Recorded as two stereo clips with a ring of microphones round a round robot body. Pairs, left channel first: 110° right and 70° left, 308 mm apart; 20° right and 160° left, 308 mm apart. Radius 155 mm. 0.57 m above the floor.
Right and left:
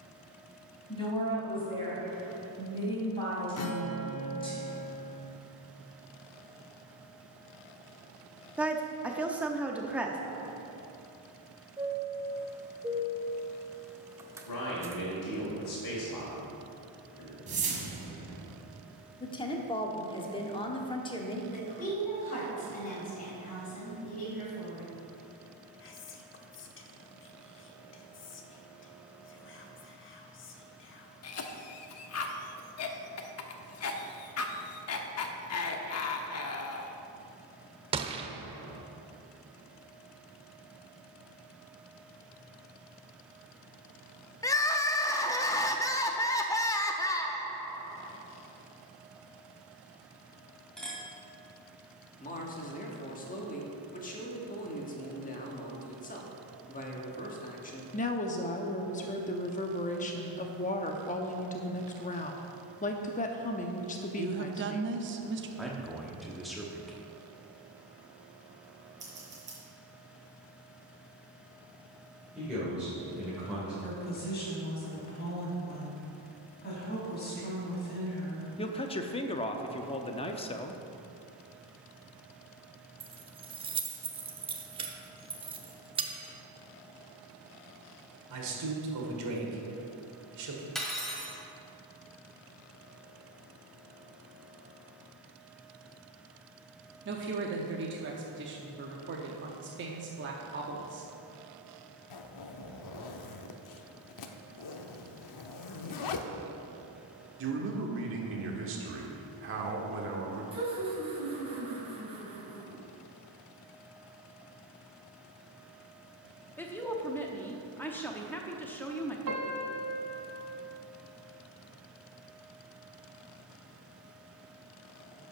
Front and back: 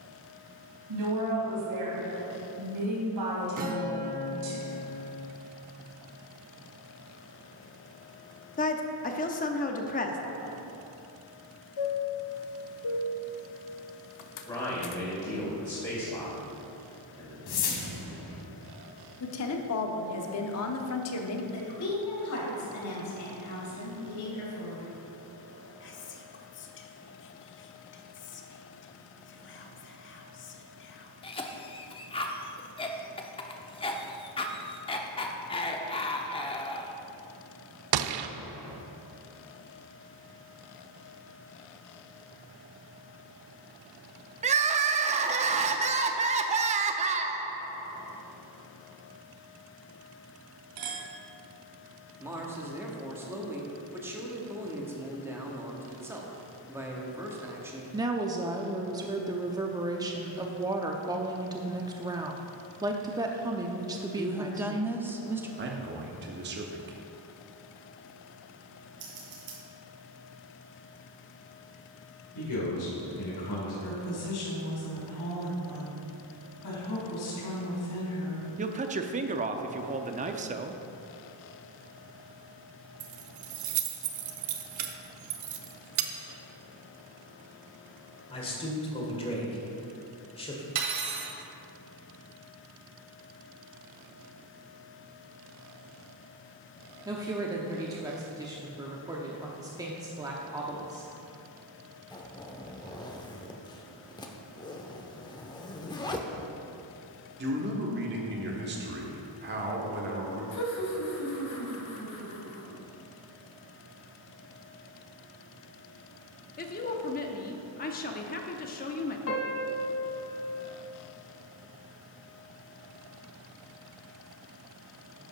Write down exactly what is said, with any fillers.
Nora was there, knitting by her. Guys, I feel somehow depressed. Ryan made a deal with the space lobby. Lieutenant Baldwin has been on the frontier. The Queen of Hearts, announced Aunt Allison, leading her forward. Has secrets too been leaked and sneaked throughout the house and down. Mars is therefore slowly but surely pulling its moon down onto itself by a reverse action. Now Azila was heard the reverberation of water falling into the next round, like to that humming which the bee You have done this, Mister I'm going to the serpent. He goes in a constant. Her position was an appalling one, but hope was strong within her. You'll cut your finger off if you hold the knife so. I stooped over Drake, shook him. No fewer than thirty-two expeditions were reported on this famous black obelisk. You remember reading in your history how whenever If you will permit me, I shall be happy to show you my...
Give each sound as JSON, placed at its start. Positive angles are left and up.
{"t": 0.9, "sound": "a woman speaking", "azimuth_deg": 175, "distance_m": 3.5}
{"t": 3.6, "sound": "a guitar", "azimuth_deg": -145, "distance_m": 0.9}
{"t": 8.6, "sound": "a woman speaking", "azimuth_deg": -10, "distance_m": 0.7}
{"t": 11.8, "sound": "a chime", "azimuth_deg": -15, "distance_m": 0.6}
{"t": 14.5, "sound": "a man speaking", "azimuth_deg": -100, "distance_m": 2.0}
{"t": 17.5, "sound": "a whoosh", "azimuth_deg": 5, "distance_m": 2.0}
{"t": 19.2, "sound": "a woman speaking", "azimuth_deg": -40, "distance_m": 1.0}
{"t": 21.5, "sound": "a woman speaking", "azimuth_deg": -50, "distance_m": 3.5}
{"t": 25.8, "sound": "whispering", "azimuth_deg": -70, "distance_m": 1.1}
{"t": 31.2, "sound": "a cough", "azimuth_deg": -90, "distance_m": 0.9}
{"t": 37.9, "sound": "a gunshot", "azimuth_deg": 140, "distance_m": 0.5}
{"t": 44.4, "sound": "crying", "azimuth_deg": -175, "distance_m": 0.6}
{"t": 50.8, "sound": "a clink", "azimuth_deg": 160, "distance_m": 2.0}
{"t": 52.2, "sound": "a man speaking", "azimuth_deg": -130, "distance_m": 1.3}
{"t": 57.9, "sound": "a woman speaking", "azimuth_deg": -140, "distance_m": 0.6}
{"t": 64.2, "sound": "a woman speaking", "azimuth_deg": 80, "distance_m": 0.7}
{"t": 65.6, "sound": "a man speaking", "azimuth_deg": 160, "distance_m": 0.8}
{"t": 69.0, "sound": "scissors", "azimuth_deg": 135, "distance_m": 3.5}
{"t": 72.3, "sound": "a man speaking", "azimuth_deg": -20, "distance_m": 2.5}
{"t": 73.8, "sound": "a woman speaking", "azimuth_deg": -55, "distance_m": 3.5}
{"t": 78.6, "sound": "a man speaking", "azimuth_deg": -165, "distance_m": 0.6}
{"t": 83.0, "sound": "keys jangling", "azimuth_deg": 140, "distance_m": 0.8}
{"t": 88.3, "sound": "a man speaking", "azimuth_deg": 45, "distance_m": 1.9}
{"t": 90.8, "sound": "cutlery clinking", "azimuth_deg": 160, "distance_m": 1.6}
{"t": 97.0, "sound": "a woman speaking", "azimuth_deg": 85, "distance_m": 0.8}
{"t": 102.1, "sound": "a zipper", "azimuth_deg": -100, "distance_m": 0.7}
{"t": 107.4, "sound": "a man speaking", "azimuth_deg": 110, "distance_m": 1.3}
{"t": 110.5, "sound": "laughter", "azimuth_deg": -5, "distance_m": 3.5}
{"t": 116.6, "sound": "a woman speaking", "azimuth_deg": -35, "distance_m": 0.9}
{"t": 119.3, "sound": "a piano", "azimuth_deg": 25, "distance_m": 1.3}